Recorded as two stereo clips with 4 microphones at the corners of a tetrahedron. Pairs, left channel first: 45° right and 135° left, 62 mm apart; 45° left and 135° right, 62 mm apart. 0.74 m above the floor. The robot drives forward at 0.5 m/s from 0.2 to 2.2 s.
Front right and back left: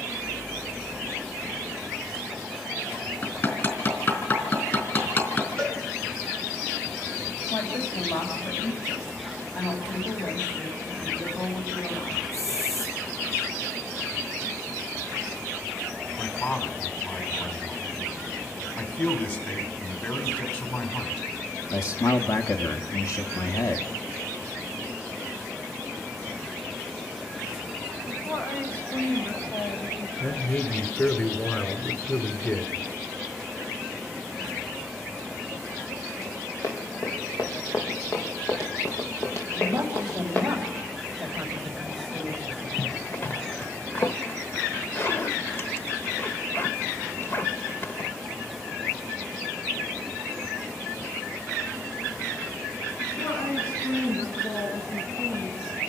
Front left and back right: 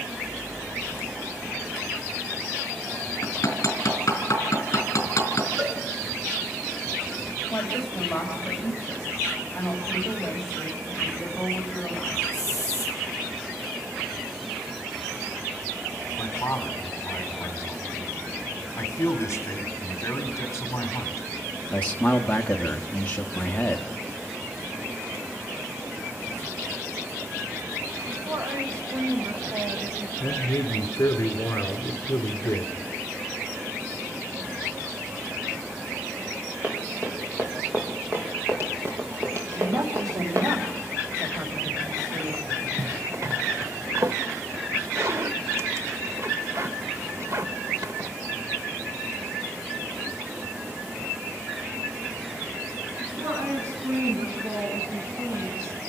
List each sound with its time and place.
3.2 s hammering: 5° left, 4 m
5.6 s a cowbell: 115° right, 8.5 m
7.5 s a woman speaking: 35° right, 3.5 m
12.3 s a hiss: 80° right, 9 m
16.2 s a man speaking: 5° left, 2.5 m
21.7 s a man speaking: 20° right, 0.9 m
28.1 s a woman speaking: 110° right, 3.5 m
30.2 s a man speaking: 15° left, 2.5 m
36.6 s running footsteps: 65° right, 6 m; by 40.5 s 110° right, 4.5 m
39.5 s a woman speaking: 145° right, 3.5 m
42.8 s a zipper: 100° right, 1.0 m
53.0 s a woman speaking: 100° right, 7 m